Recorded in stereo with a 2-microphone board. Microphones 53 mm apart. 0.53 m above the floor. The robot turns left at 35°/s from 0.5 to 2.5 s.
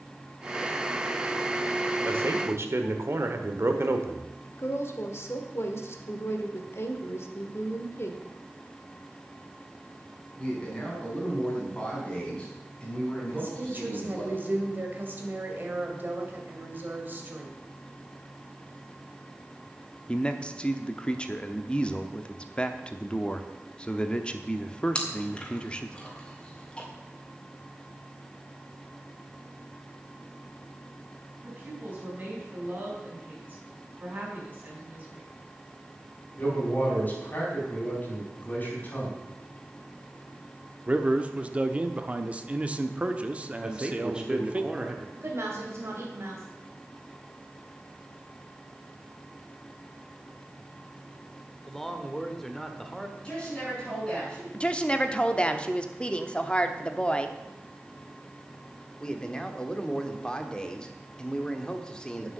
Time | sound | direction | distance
2.0 | a man speaking | 45° right (ahead or behind) | 1.3 m
4.6 | a woman speaking | 55° left (ahead or behind) | 1.4 m
10.4 | a man speaking | 20° left (ahead or behind) | 5 m
13.3 | a woman speaking | 35° right (ahead or behind) | 2 m
20.1 | a man speaking | 20° left (ahead or behind) | 0.7 m
24.9 | chewing | 20° left (ahead or behind) | 1.8 m
31.4 | a woman speaking | 30° right (ahead or behind) | 4 m
36.4 | a man speaking | 35° left (ahead or behind) | 5 m
40.9 | a man speaking | 25° right (ahead or behind) | 0.8 m
43.6 | a man speaking | 15° right (ahead or behind) | 0.9 m
45.1 | a woman speaking | 55° right (ahead or behind) | 3 m
51.7 | a man speaking | 5° left (ahead or behind) | 1.3 m
53.2 | a woman speaking | 15° left (ahead or behind) | 7 m
54.5 | a woman speaking | 20° left (ahead or behind) | 0.8 m
59.0 | a man speaking | 15° left (ahead or behind) | 1.1 m